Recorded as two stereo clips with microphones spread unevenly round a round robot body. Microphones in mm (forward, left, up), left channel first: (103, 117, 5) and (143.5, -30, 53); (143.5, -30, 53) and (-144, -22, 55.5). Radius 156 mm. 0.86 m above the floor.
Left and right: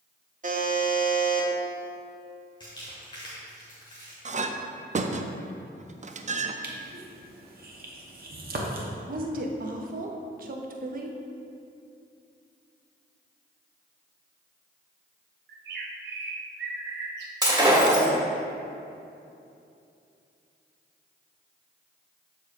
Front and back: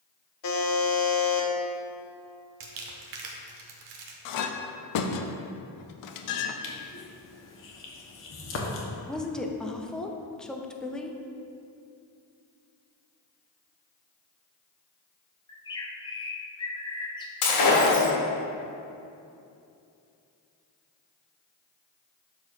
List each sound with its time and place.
0.4 s a buzzer: 35° right, 1.3 m
2.6 s crumpling: 170° right, 0.8 m
4.2 s a clink: 25° right, 0.6 m
6.6 s crushing: 50° right, 1.1 m
9.1 s a woman speaking: 90° right, 0.6 m
15.5 s a bird: 75° right, 0.8 m
17.4 s breaking glass: 5° right, 2 m